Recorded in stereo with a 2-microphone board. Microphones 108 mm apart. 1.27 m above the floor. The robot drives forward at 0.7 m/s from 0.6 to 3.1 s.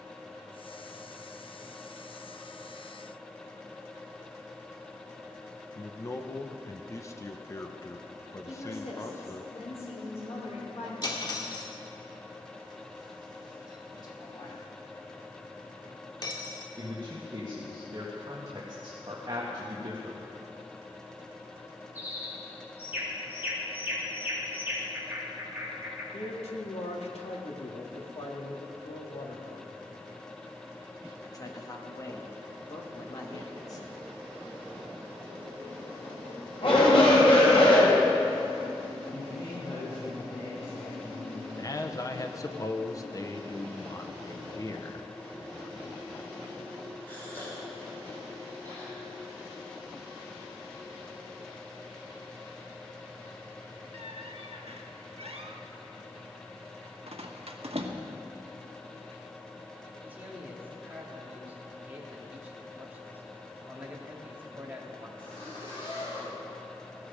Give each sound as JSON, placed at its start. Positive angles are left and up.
{"t": 5.8, "sound": "a man speaking", "side_deg": 30, "distance_m": 0.9}
{"t": 8.5, "sound": "a woman speaking", "side_deg": 80, "distance_m": 5.0}
{"t": 11.0, "sound": "cutlery clinking", "side_deg": 40, "distance_m": 1.8}
{"t": 16.8, "sound": "a man speaking", "side_deg": -45, "distance_m": 1.9}
{"t": 21.9, "sound": "a bird", "side_deg": -20, "distance_m": 3.5}
{"t": 26.1, "sound": "a man speaking", "side_deg": 85, "distance_m": 2.0}
{"t": 31.2, "sound": "a man speaking", "side_deg": 35, "distance_m": 1.8}
{"t": 36.6, "sound": "a shout", "side_deg": 55, "distance_m": 5.5}
{"t": 39.1, "sound": "a man speaking", "side_deg": 85, "distance_m": 6.0}
{"t": 41.6, "sound": "a man speaking", "side_deg": 30, "distance_m": 1.0}
{"t": 47.1, "sound": "a gasp", "side_deg": 15, "distance_m": 6.0}
{"t": 53.9, "sound": "a squeak", "side_deg": -70, "distance_m": 1.3}
{"t": 60.0, "sound": "a man speaking", "side_deg": -15, "distance_m": 2.5}
{"t": 65.2, "sound": "a zipper", "side_deg": 50, "distance_m": 6.5}